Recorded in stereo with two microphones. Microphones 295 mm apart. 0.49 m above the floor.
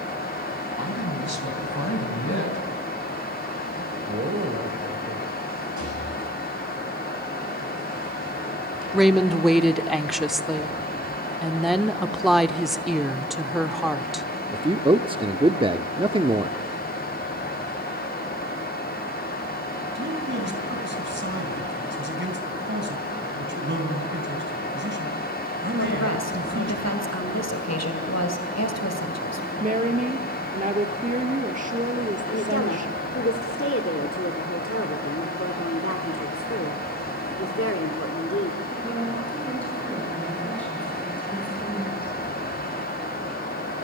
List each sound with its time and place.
0.8 s a man speaking: 65° left (ahead or behind), 4 m
3.8 s a man speaking: 35° right (ahead or behind), 2.5 m
5.8 s a rattle: 80° right, 8 m
8.9 s a woman speaking: centre (ahead or behind), 0.9 m
14.5 s a man speaking: 15° right (ahead or behind), 0.8 m
19.9 s a man speaking: 40° right (ahead or behind), 3.5 m
25.8 s a woman speaking: 60° left (ahead or behind), 2.5 m
29.6 s a woman speaking: 25° right (ahead or behind), 1.1 m
32.3 s a woman speaking: 45° left (ahead or behind), 1.6 m
38.7 s a woman speaking: 5° left (ahead or behind), 9.5 m